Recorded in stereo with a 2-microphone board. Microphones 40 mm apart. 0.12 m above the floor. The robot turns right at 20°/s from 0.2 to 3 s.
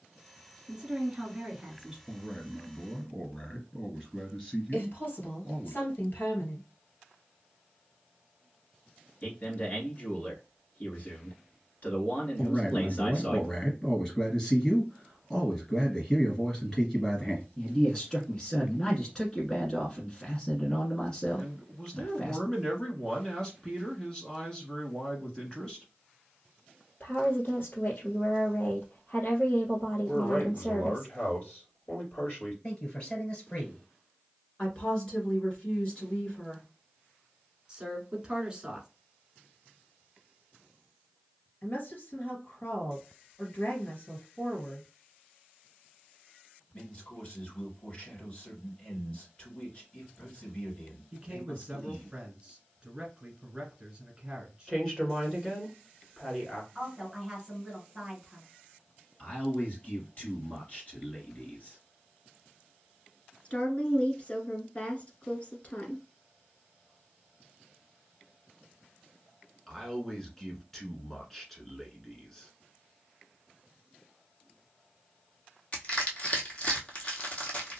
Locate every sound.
0.7 s a woman speaking: 20° right (ahead or behind), 1.9 m; by 2.0 s 5° right (ahead or behind), 1.9 m
2.1 s a man speaking: 20° left (ahead or behind), 2 m; by 5.7 s 5° left (ahead or behind), 2 m
4.7 s a woman speaking: 55° left (ahead or behind), 2 m
9.2 s a man speaking: 40° left (ahead or behind), 1.5 m
12.4 s a man speaking: 15° left (ahead or behind), 2 m
17.6 s a man speaking: 20° left (ahead or behind), 1.1 m
21.4 s a man speaking: 20° left (ahead or behind), 1.4 m
27.0 s a woman speaking: 50° left (ahead or behind), 1.7 m
30.1 s a man speaking: 40° left (ahead or behind), 2 m
32.6 s a man speaking: 25° left (ahead or behind), 1.7 m
34.6 s a woman speaking: 25° left (ahead or behind), 1.9 m
37.7 s a woman speaking: 20° right (ahead or behind), 1.0 m
41.6 s a woman speaking: 50° left (ahead or behind), 2.5 m
46.7 s a man speaking: 30° left (ahead or behind), 2 m
51.1 s a man speaking: 20° right (ahead or behind), 1.5 m
54.7 s a woman speaking: 15° left (ahead or behind), 1.8 m
56.8 s a woman speaking: 10° right (ahead or behind), 1.7 m
59.2 s a man speaking: 40° left (ahead or behind), 2 m
63.5 s a woman speaking: 35° left (ahead or behind), 1.3 m
69.7 s a man speaking: 10° left (ahead or behind), 1.1 m
75.7 s crushing: 35° left (ahead or behind), 1.1 m